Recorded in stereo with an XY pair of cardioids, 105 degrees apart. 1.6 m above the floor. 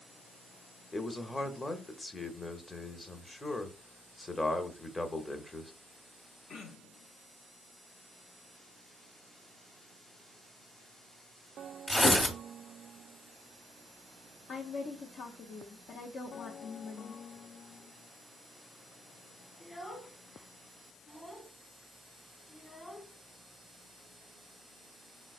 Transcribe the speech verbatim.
"It was a hard life at sea in those days, I'm sure," said I with redoubled interest. I'm ready to talk with you, but I don't want any money. Hello? Hello? Hello?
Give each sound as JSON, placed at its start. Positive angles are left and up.
{"t": 0.9, "sound": "a man speaking", "azimuth_deg": 25, "distance_m": 0.8}
{"t": 6.5, "sound": "throat clearing", "azimuth_deg": 65, "distance_m": 0.7}
{"t": 11.9, "sound": "tearing paper", "azimuth_deg": 20, "distance_m": 1.0}
{"t": 14.5, "sound": "a woman speaking", "azimuth_deg": 55, "distance_m": 0.6}
{"t": 19.6, "sound": "a child speaking", "azimuth_deg": 25, "distance_m": 1.3}